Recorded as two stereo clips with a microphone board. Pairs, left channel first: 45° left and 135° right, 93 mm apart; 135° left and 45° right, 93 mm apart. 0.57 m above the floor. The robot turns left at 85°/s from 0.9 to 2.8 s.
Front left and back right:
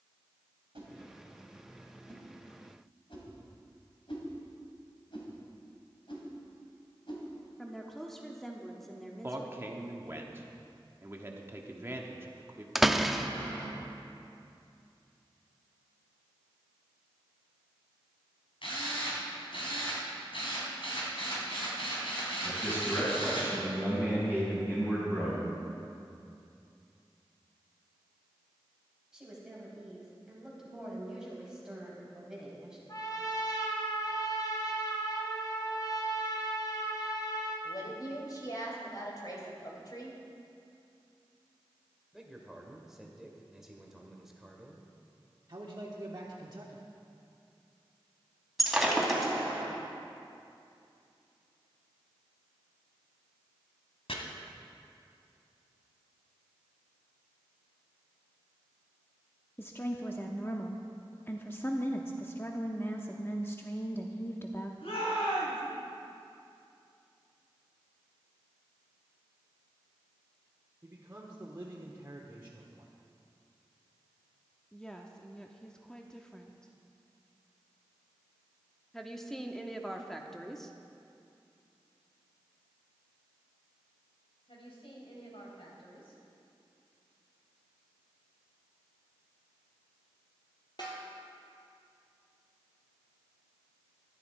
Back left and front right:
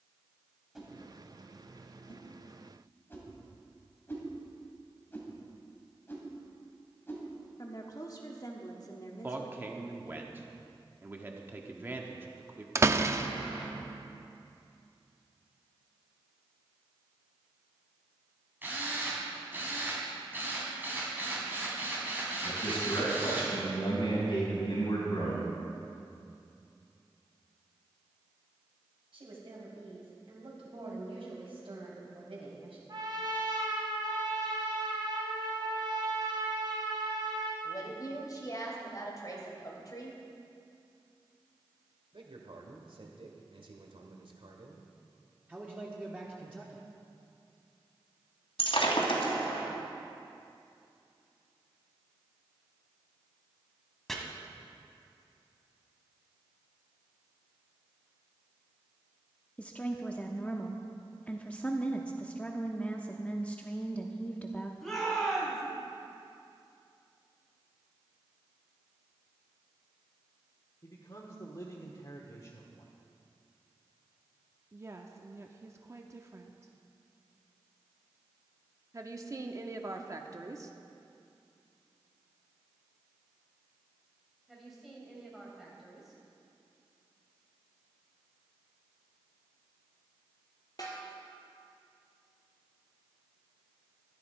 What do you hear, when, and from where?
0.8 s a whoosh: 130° right, 2.5 m; by 7.2 s 70° left, 2.5 m
7.6 s a woman speaking: 130° left, 1.1 m
9.2 s a man speaking: 95° right, 1.2 m
12.8 s a door slam: 50° right, 0.5 m
18.6 s a drill: 25° left, 4 m
22.4 s a man speaking: 110° left, 4.5 m
29.1 s a woman speaking: 55° right, 4 m
32.9 s a trumpet: 5° right, 2.5 m
37.6 s a woman speaking: 90° left, 3 m
42.1 s a man speaking: 50° right, 1.9 m
45.5 s a man speaking: 110° right, 1.3 m
48.6 s breaking glass: 140° left, 2.5 m
54.1 s chopping: 50° left, 1.6 m
59.6 s a woman speaking: 75° left, 0.7 m
64.8 s a shout: 50° left, 4.5 m
70.8 s a man speaking: 165° left, 1.2 m
74.7 s a woman speaking: 30° right, 0.7 m
78.9 s a woman speaking: 40° right, 0.9 m
84.5 s a woman speaking: 45° left, 3 m
90.8 s a snare drum: 85° left, 3 m